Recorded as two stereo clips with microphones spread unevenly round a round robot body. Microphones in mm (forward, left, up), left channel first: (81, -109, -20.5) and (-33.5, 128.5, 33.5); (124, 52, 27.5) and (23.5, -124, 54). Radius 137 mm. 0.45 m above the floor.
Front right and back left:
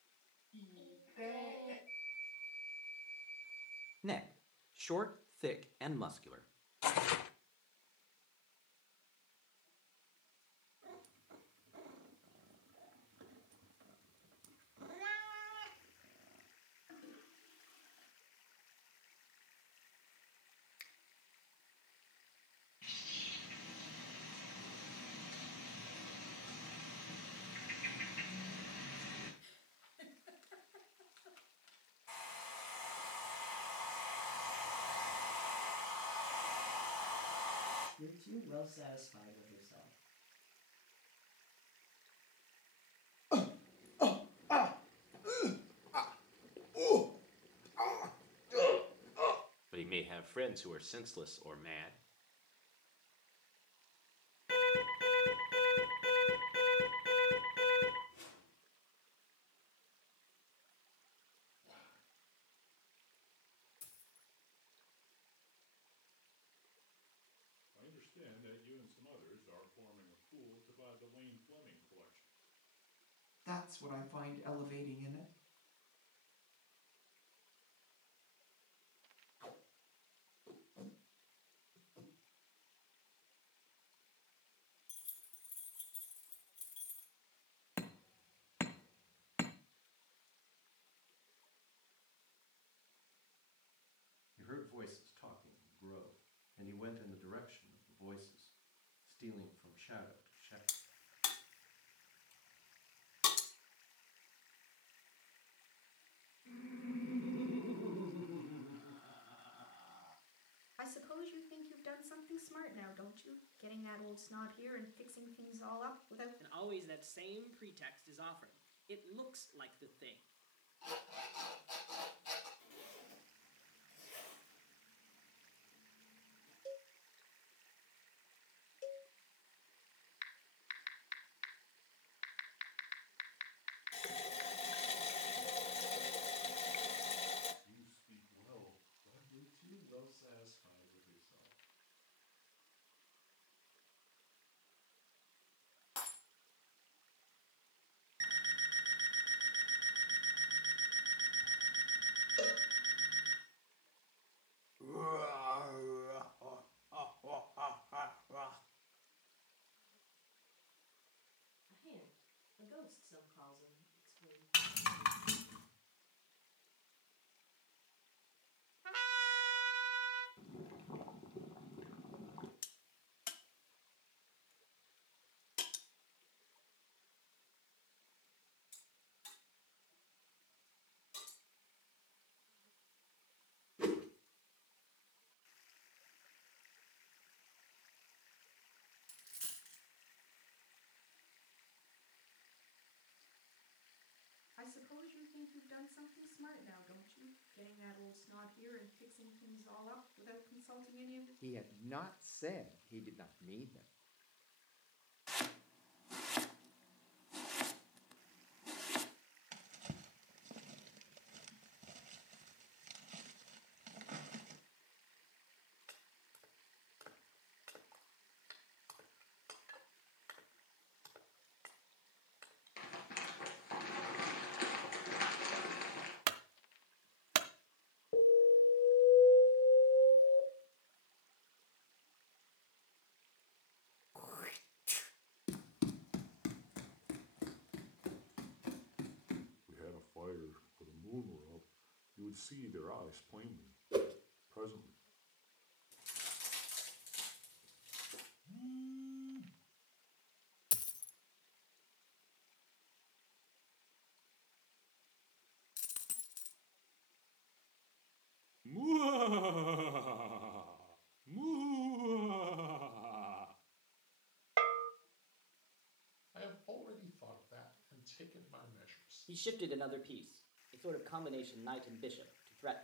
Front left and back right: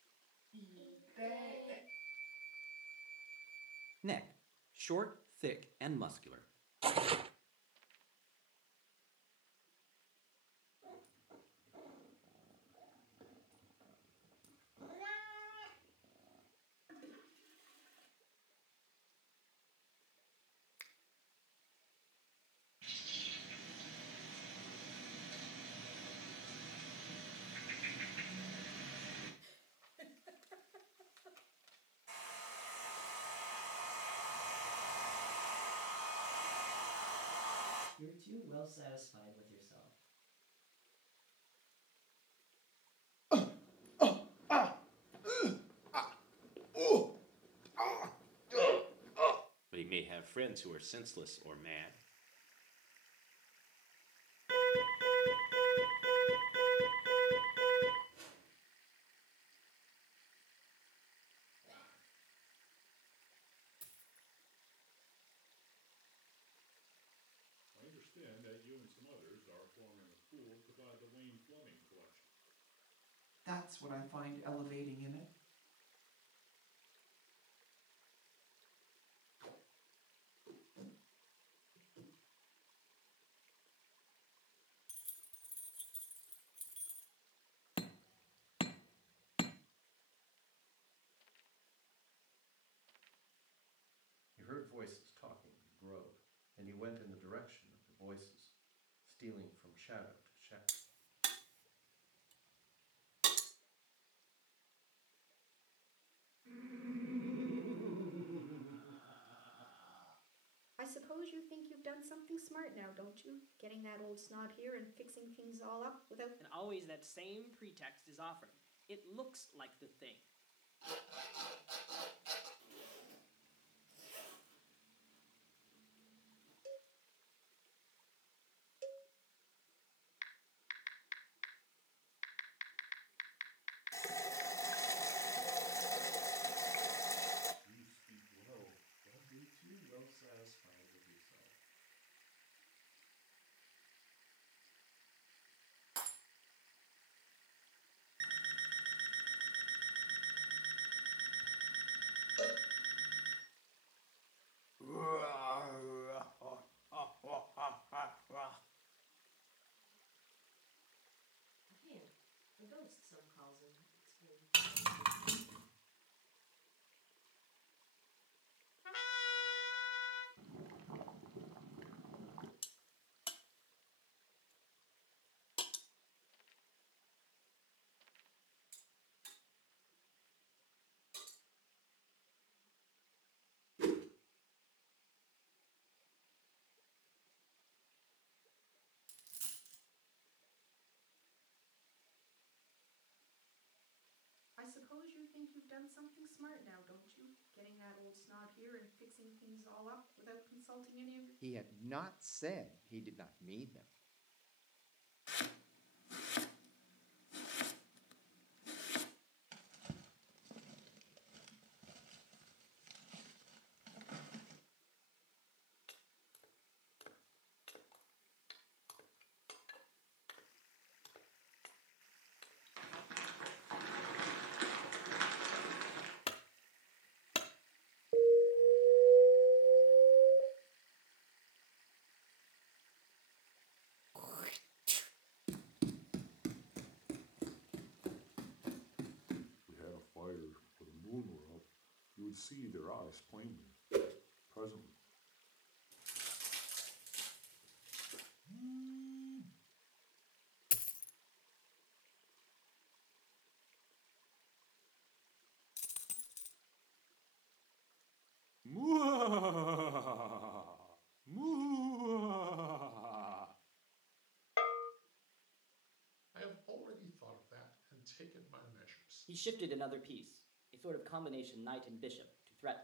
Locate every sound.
0.5 s singing: 105° right, 8 m
1.9 s a flute: 65° right, 5.5 m
4.0 s a man speaking: 140° right, 0.9 m
6.8 s tearing paper: 50° right, 0.5 m
10.8 s a cat meowing: 170° left, 0.9 m
16.9 s a toilet flushing: 80° right, 3.5 m
20.8 s a finger snap: 15° right, 1.3 m
22.8 s a bird: 120° right, 3.5 m
29.4 s a giggle: 45° right, 2.5 m
32.1 s a hair dryer: 90° right, 7.5 m
38.0 s a man speaking: 85° right, 4 m
43.3 s a shout: 10° right, 0.8 m
49.7 s a man speaking: 140° right, 1.0 m
54.5 s an alarm: 115° right, 8 m
58.1 s a whoosh: 115° right, 8 m
61.6 s whispering: 70° right, 2.5 m
63.8 s a dropped coin: 35° right, 2.5 m
67.7 s a man speaking: 80° right, 6.5 m
73.5 s a woman speaking: 115° right, 4.5 m
79.4 s tape being pulled: 140° right, 2 m
84.9 s keys jangling: 30° right, 2.5 m
87.8 s hammering: 5° left, 0.7 m
94.4 s a man speaking: 90° right, 3.5 m
100.7 s a crack: 90° right, 1.2 m
106.5 s laughter: 115° right, 6.5 m
110.8 s a woman speaking: 65° right, 2 m
116.4 s a man speaking: 140° left, 0.9 m
120.8 s an alarm clock: 95° right, 7 m
122.6 s a zipper: 70° right, 5 m
126.7 s a cowbell: 165° right, 1.4 m
128.8 s a cowbell: 85° right, 0.8 m
130.2 s typing on a keyboard: 5° left, 0.9 m
133.9 s a running tap: 10° right, 0.7 m
137.6 s a man speaking: 105° right, 7.5 m
139.3 s a man speaking: 85° right, 4.5 m
146.0 s breaking glass: 105° right, 3.5 m
148.2 s an alarm clock: 165° right, 1.4 m
152.4 s a cowbell: 155° right, 2.0 m
154.8 s laughter: 20° left, 0.9 m
161.7 s a woman speaking: 110° right, 5.5 m
164.5 s a rattle: 55° right, 1.9 m
168.8 s a trumpet: 75° left, 0.9 m
170.4 s boiling: 140° right, 0.7 m
172.6 s a crack: 5° right, 0.6 m
178.7 s a crack: 80° right, 8 m
183.8 s a whoosh: 150° right, 1.4 m
189.1 s a dropped coin: 150° right, 2 m
194.6 s a woman speaking: 115° right, 3 m
201.4 s a man speaking: 20° right, 0.7 m
205.3 s chopping: 25° left, 0.7 m
209.5 s a drawer: 175° left, 0.5 m
215.9 s chopping: 25° left, 1.5 m
222.8 s a rattle: 125° right, 1.9 m
226.3 s a clunk: 115° left, 0.6 m
228.1 s an alarm: 105° right, 1.8 m
234.2 s throat clearing: 85° right, 0.6 m
235.5 s running footsteps: 120° right, 0.7 m; by 239.5 s 50° right, 3 m
239.7 s a man speaking: 25° left, 1.2 m
243.9 s a whoosh: 165° right, 0.6 m
245.9 s a crack: 80° right, 6.5 m
248.4 s a phone buzzing: 120° right, 5.5 m
250.7 s a dropped coin: 10° left, 0.5 m
255.8 s a dropped coin: straight ahead, 0.6 m
258.6 s laughter: 175° left, 0.7 m
264.6 s a bell: 80° left, 0.6 m
266.3 s a man speaking: 125° right, 2 m
269.3 s a man speaking: 170° right, 1.2 m